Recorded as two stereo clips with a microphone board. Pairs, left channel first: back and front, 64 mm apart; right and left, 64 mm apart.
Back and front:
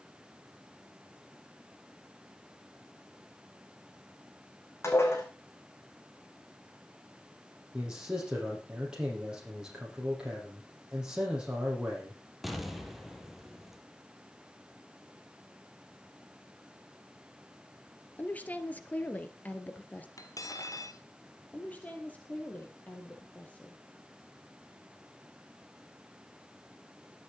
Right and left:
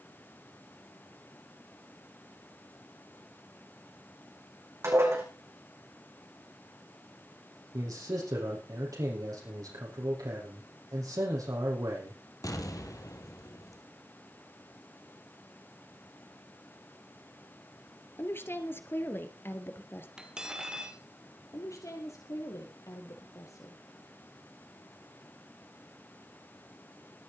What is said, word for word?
He insisted on entertaining us in his comfortable cabin, and sent us on our way. Understand this clearly, added the professor. Understand this clearly, added the professor.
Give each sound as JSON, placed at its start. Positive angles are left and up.
{"t": 4.8, "sound": "dishes clattering", "azimuth_deg": 130, "distance_m": 5.0}
{"t": 7.7, "sound": "a man speaking", "azimuth_deg": 75, "distance_m": 4.5}
{"t": 12.4, "sound": "an explosion", "azimuth_deg": -90, "distance_m": 2.5}
{"t": 18.2, "sound": "a woman speaking", "azimuth_deg": -125, "distance_m": 2.0}
{"t": 20.2, "sound": "cutlery clinking", "azimuth_deg": 165, "distance_m": 1.7}
{"t": 21.5, "sound": "a woman speaking", "azimuth_deg": -115, "distance_m": 2.5}